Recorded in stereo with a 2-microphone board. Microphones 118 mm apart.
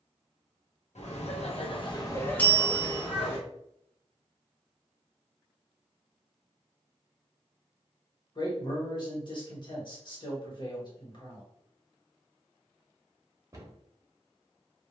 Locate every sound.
0.9 s laughter: 75° left (ahead or behind), 1.0 m; by 3.4 s 20° right (ahead or behind), 1.1 m
2.4 s a bell: 15° left (ahead or behind), 0.9 m
8.3 s a man speaking: 40° left (ahead or behind), 1.3 m
13.5 s a cupboard door: 30° right (ahead or behind), 0.8 m